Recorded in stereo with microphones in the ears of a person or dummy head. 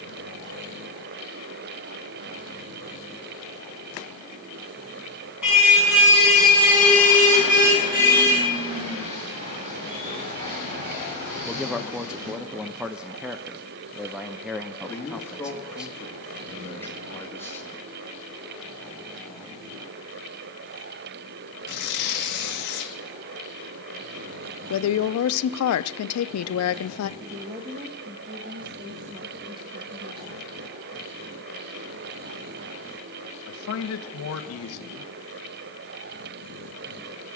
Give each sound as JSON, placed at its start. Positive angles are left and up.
{"t": 5.4, "sound": "a car horn", "side_deg": -10, "distance_m": 5.5}
{"t": 11.3, "sound": "a man speaking", "side_deg": 0, "distance_m": 0.5}
{"t": 14.9, "sound": "a man speaking", "side_deg": 15, "distance_m": 1.9}
{"t": 21.7, "sound": "tearing paper", "side_deg": 55, "distance_m": 1.4}
{"t": 24.7, "sound": "a woman speaking", "side_deg": 85, "distance_m": 0.7}
{"t": 27.2, "sound": "a woman speaking", "side_deg": -20, "distance_m": 1.0}
{"t": 33.5, "sound": "a man speaking", "side_deg": 80, "distance_m": 1.3}